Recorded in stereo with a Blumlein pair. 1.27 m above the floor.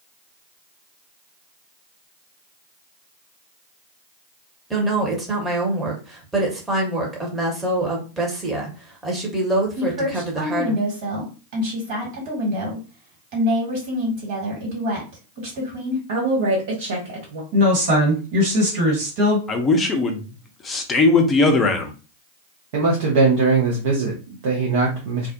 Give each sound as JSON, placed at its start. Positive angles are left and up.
{"t": 4.7, "sound": "a woman speaking", "azimuth_deg": -10, "distance_m": 0.9}
{"t": 9.8, "sound": "a woman speaking", "azimuth_deg": -50, "distance_m": 1.6}
{"t": 16.1, "sound": "a woman speaking", "azimuth_deg": -55, "distance_m": 0.8}
{"t": 17.5, "sound": "a woman speaking", "azimuth_deg": -50, "distance_m": 1.5}
{"t": 19.5, "sound": "a man speaking", "azimuth_deg": 20, "distance_m": 0.6}
{"t": 22.7, "sound": "a man speaking", "azimuth_deg": -55, "distance_m": 0.6}